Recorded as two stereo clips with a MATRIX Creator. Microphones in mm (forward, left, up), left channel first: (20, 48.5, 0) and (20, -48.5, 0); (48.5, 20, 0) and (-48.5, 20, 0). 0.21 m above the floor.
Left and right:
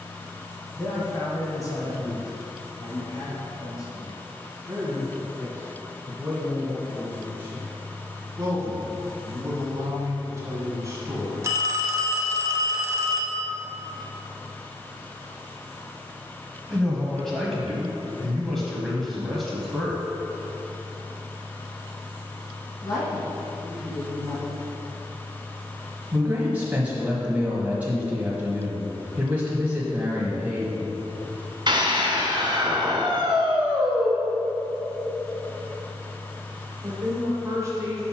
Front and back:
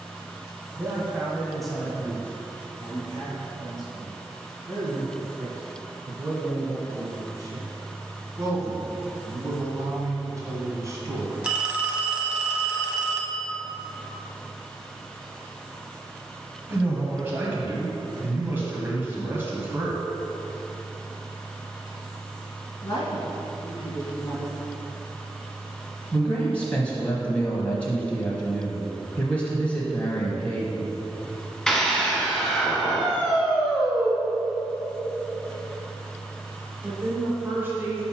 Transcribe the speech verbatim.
They are founded in Sarajevo and act constantly. Very beautiful place. A great rainbow colors of the sea. Welcome. You will allow me to tell you a story. I know how much I can do, and you must arrange the rest with her. When Graham Spencer left the mill on that Tuesday afternoon, it was to visit Marion Page. And then the first day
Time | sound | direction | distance
0.8 | a man speaking | 130° left | 1.2 m
4.7 | a man speaking | 150° right | 2 m
8.4 | a man speaking | 135° right | 1.7 m
11.4 | a phone ringing | 110° right | 0.8 m
16.7 | a man speaking | 175° left | 1.0 m
22.8 | a woman speaking | 50° left | 2 m
26.1 | a man speaking | 45° right | 1.1 m
31.7 | a scream | 85° right | 2.0 m
36.8 | a woman speaking | 125° right | 1.8 m